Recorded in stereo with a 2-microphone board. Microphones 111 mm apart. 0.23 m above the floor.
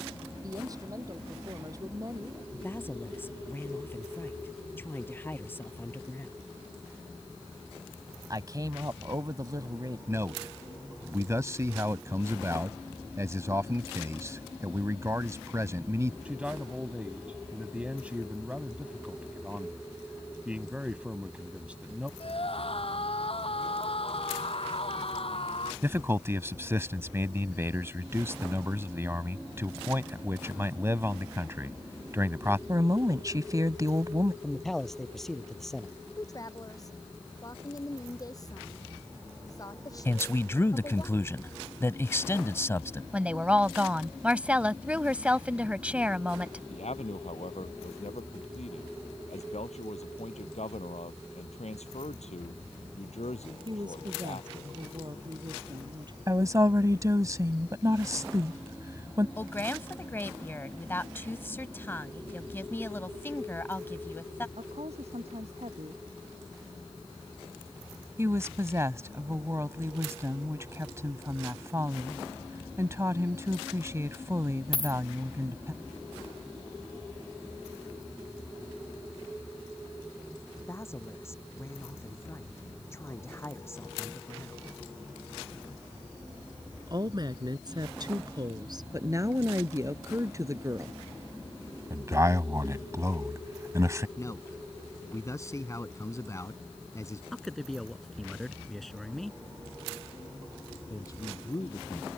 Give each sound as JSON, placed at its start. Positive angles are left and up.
{"t": 0.4, "sound": "a woman speaking", "side_deg": -35}
{"t": 2.5, "sound": "a woman speaking", "side_deg": 20}
{"t": 8.3, "sound": "a man speaking", "side_deg": -35}
{"t": 10.1, "sound": "a man speaking", "side_deg": -25}
{"t": 16.2, "sound": "a man speaking", "side_deg": -10}
{"t": 22.2, "sound": "a scream", "side_deg": 60}
{"t": 25.8, "sound": "a man speaking", "side_deg": -25}
{"t": 32.7, "sound": "a woman speaking", "side_deg": -30}
{"t": 34.4, "sound": "a man speaking", "side_deg": 5}
{"t": 36.2, "sound": "a woman speaking", "side_deg": 35}
{"t": 40.0, "sound": "a man speaking", "side_deg": 25}
{"t": 43.1, "sound": "a woman speaking", "side_deg": -10}
{"t": 46.7, "sound": "a man speaking", "side_deg": 80}
{"t": 53.6, "sound": "a woman speaking", "side_deg": -40}
{"t": 56.3, "sound": "a woman speaking", "side_deg": -30}
{"t": 59.4, "sound": "a woman speaking", "side_deg": 20}
{"t": 64.6, "sound": "a woman speaking", "side_deg": -75}
{"t": 68.2, "sound": "a woman speaking", "side_deg": -25}
{"t": 74.7, "sound": "a dropped coin", "side_deg": 55}
{"t": 80.6, "sound": "a woman speaking", "side_deg": 25}
{"t": 86.9, "sound": "a woman speaking", "side_deg": -40}
{"t": 88.9, "sound": "a woman speaking", "side_deg": -30}
{"t": 91.9, "sound": "a man speaking", "side_deg": -30}
{"t": 94.2, "sound": "a man speaking", "side_deg": 30}
{"t": 97.3, "sound": "a man speaking", "side_deg": 0}
{"t": 100.9, "sound": "a man speaking", "side_deg": 35}